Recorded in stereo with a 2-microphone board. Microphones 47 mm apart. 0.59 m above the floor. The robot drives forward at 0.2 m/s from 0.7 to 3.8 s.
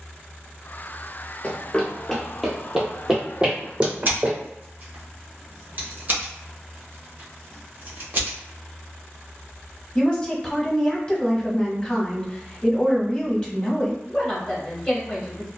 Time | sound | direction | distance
1.4 | running footsteps | 35° left (ahead or behind) | 0.7 m
4.0 | scissors | 40° right (ahead or behind) | 1.0 m
9.9 | a woman speaking | 25° left (ahead or behind) | 1.0 m
14.1 | a woman speaking | 30° left (ahead or behind) | 0.9 m